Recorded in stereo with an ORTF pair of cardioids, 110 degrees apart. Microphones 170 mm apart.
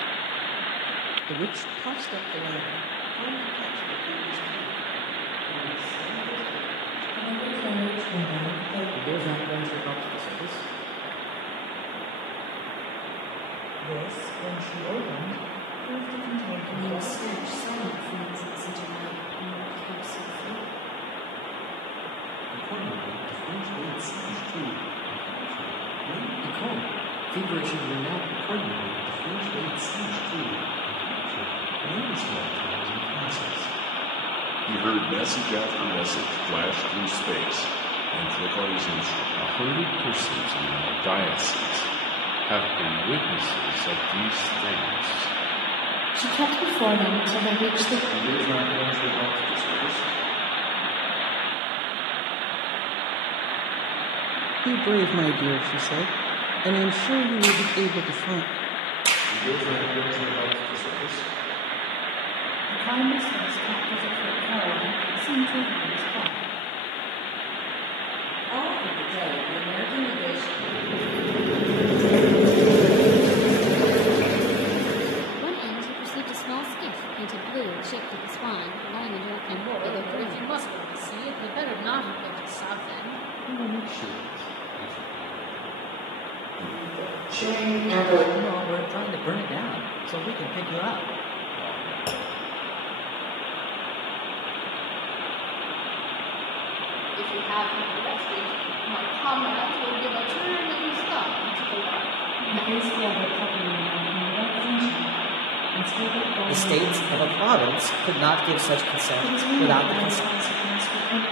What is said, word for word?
The witch passed up the ladder, trying to catch the baby's head. He goes out and she drops the scissors. This, when she opened, proved to contain a new snatch silent friends oxygen and not keep softly. Accordingly, the French made siege too. The call. Figuration will not accordingly, the French made siege too. Many small towns and castles. He heard message after message flash through space and click on his instrument. A hundred persons in our diocese have been witnesses of these things. She kept before them until they reached the... The years not going to help to disperse. Be brave, my dear, she said, and I'm sure you will be able to find... The years not going to help to disperse. The kindness of his captors at Fort Caroline seemed to have been his heart. All of the day, the American legation... One end he perceived a small skiff, painted blue, shaped like a swan, lying in dark and water. If you must go to sea, it had better not have been to the south end. We will make sure. Sharing apple. No, we're trying to burn it down, so we can pick you up. If you have him arrested, my comrades will give a turn and stop to the right. The states of a province could not give such consent without the consent.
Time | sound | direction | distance
1.3 | a woman speaking | 55° right | 0.5 m
7.2 | a woman speaking | 30° left | 6 m
8.9 | a man speaking | 55° right | 1.1 m
13.8 | a woman speaking | 20° right | 5.5 m
16.7 | a woman speaking | 60° left | 5 m
22.5 | a man speaking | 25° right | 3 m
26.4 | a man speaking | 5° left | 1.8 m
28.3 | a man speaking | 5° right | 4 m
34.7 | a man speaking | 5° right | 1.3 m
39.4 | a man speaking | 5° right | 1.1 m
46.2 | a woman speaking | 10° right | 2 m
48.1 | a man speaking | 20° right | 3 m
54.6 | a woman speaking | 25° right | 0.6 m
57.4 | a crack | 30° right | 1.7 m
59.3 | a man speaking | 30° left | 5 m
62.7 | a woman speaking | 15° right | 2.5 m
68.5 | a woman speaking | 15° right | 1.9 m
70.6 | boiling | 40° left | 3.5 m
75.3 | a woman speaking | 30° left | 0.6 m
79.5 | a woman speaking | 70° right | 1.0 m
83.5 | a man speaking | 20° left | 0.9 m
86.6 | chewing | 40° right | 2.5 m
88.3 | a man speaking | 20° left | 1.2 m
92.1 | a clunk | 30° left | 0.8 m
97.2 | a woman speaking | straight ahead | 3.5 m
102.5 | a woman speaking | 10° right | 4.5 m
106.5 | a man speaking | 70° right | 0.9 m
109.2 | a woman speaking | 40° left | 2 m